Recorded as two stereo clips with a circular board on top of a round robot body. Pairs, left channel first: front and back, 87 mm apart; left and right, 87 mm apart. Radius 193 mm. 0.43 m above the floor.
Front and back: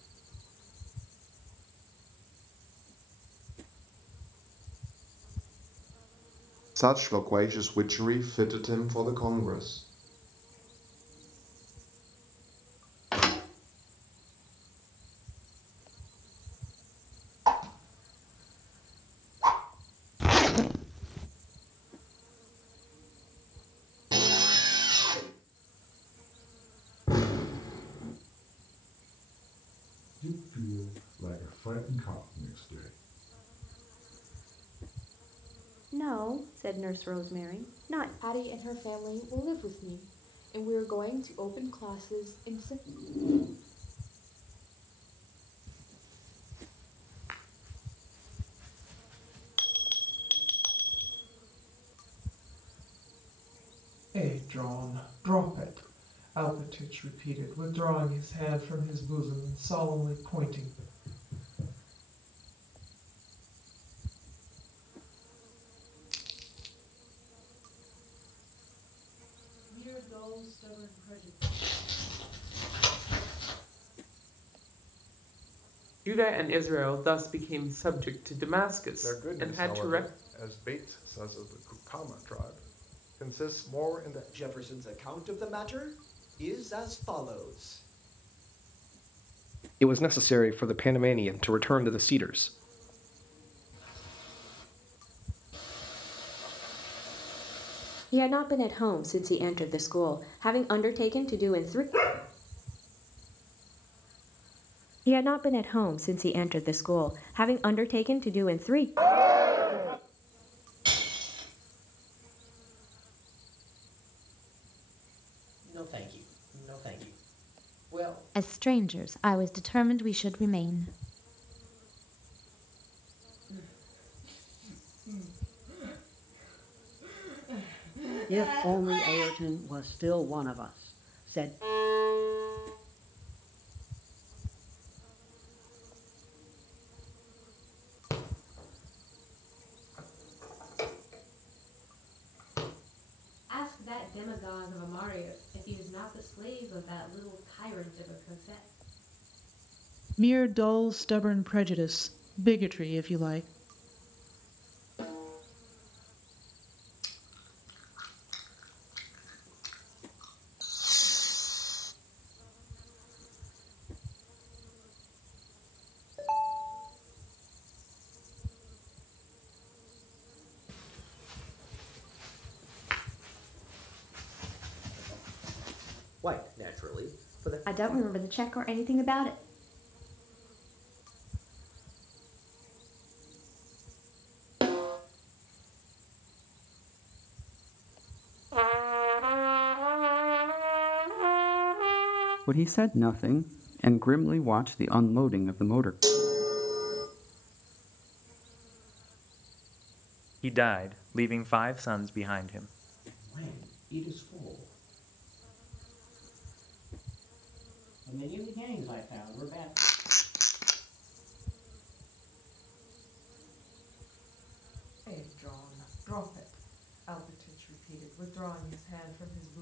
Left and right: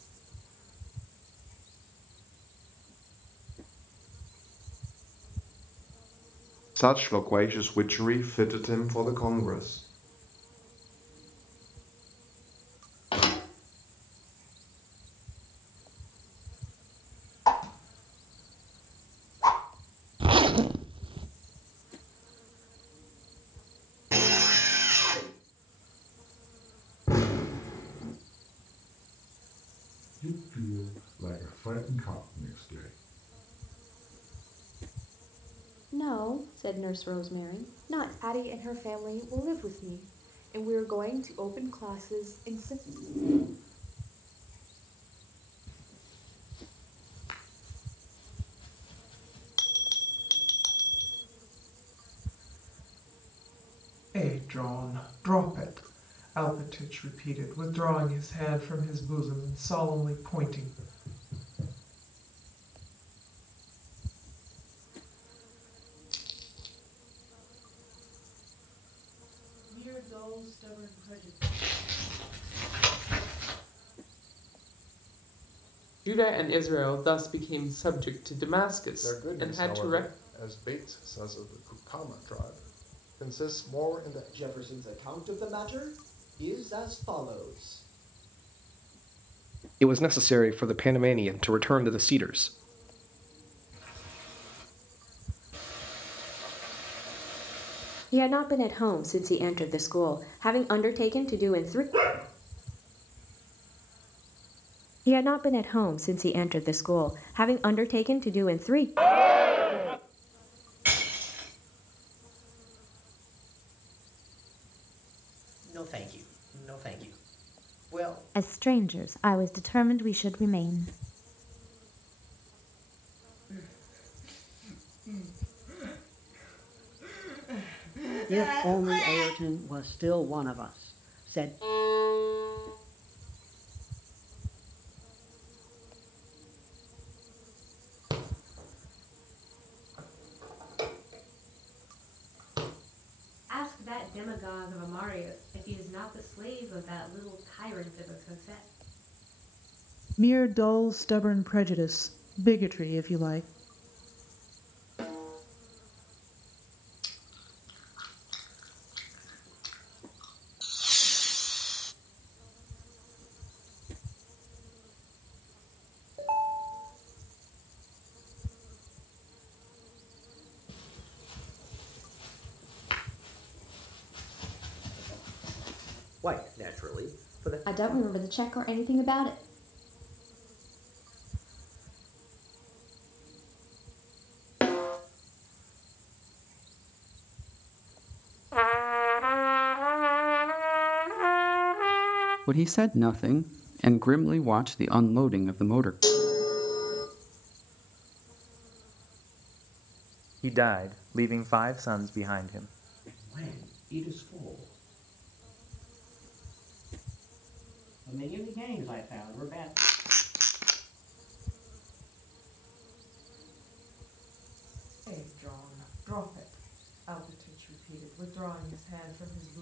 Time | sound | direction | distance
6.8 | a man speaking | 155° left | 1.2 m
13.1 | a thud | 85° left | 2.5 m
17.5 | a whoosh | 140° left | 2.5 m
20.2 | a zipper | 90° right | 0.8 m
24.1 | a zipper | 150° right | 1.5 m
27.1 | an explosion | 40° left | 4 m
30.2 | a man speaking | 30° left | 4.5 m
35.9 | a woman speaking | 115° left | 1.9 m
38.2 | a woman speaking | 30° right | 2 m
42.9 | a whoosh | 35° right | 9 m
45.7 | footsteps | 150° left | 0.7 m
49.6 | a bell | 60° left | 1.4 m
54.1 | a woman speaking | 175° right | 4.5 m
60.8 | knocking | 20° right | 7.5 m
66.1 | a crack | 90° left | 2 m
69.7 | a woman speaking | 45° right | 7 m
71.4 | sawing | 15° right | 7 m
76.1 | a woman speaking | 120° left | 2 m
79.0 | a man speaking | 70° left | 2.5 m
84.3 | a man speaking | 90° right | 3 m
89.8 | a man speaking | 40° right | 0.9 m
93.7 | a running tap | 25° right | 7.5 m
98.1 | a woman speaking | 40° left | 1.9 m
101.9 | a dog barking | 55° right | 4.5 m
105.1 | a woman speaking | 50° left | 1.2 m
109.0 | a shout | 165° right | 1.1 m
110.8 | breaking glass | 155° right | 3 m
115.6 | a man speaking | 175° right | 3.5 m
118.3 | a woman speaking | 70° left | 0.7 m
123.5 | crying | 175° right | 3.5 m
128.3 | a man speaking | 135° right | 1.5 m
131.6 | a violin | 120° left | 3.5 m
138.1 | a rattle | 55° right | 3 m
143.5 | a woman speaking | 25° right | 6.5 m
150.2 | a woman speaking | 100° left | 0.9 m
155.0 | a snare drum | 5° right | 9 m
157.0 | chewing | 50° left | 2.5 m
160.6 | laughter | 5° left | 1.0 m
166.2 | a ringtone | 90° right | 2.5 m
170.7 | footsteps | 80° left | 3.5 m
176.2 | a man speaking | 145° right | 2.5 m
177.7 | a woman speaking | 70° left | 1.6 m
184.6 | a snare drum | 165° left | 1.9 m
188.5 | a trumpet | 170° left | 0.5 m
192.5 | a man speaking | 10° right | 0.7 m
196.0 | a chime | 135° left | 1.2 m
200.4 | a man speaking | 85° right | 0.9 m
203.1 | a woman speaking | 30° right | 8.5 m
208.1 | a man speaking | 20° left | 5 m
209.8 | a camera shutter | 40° right | 1.5 m
215.1 | a woman speaking | 50° right | 4.5 m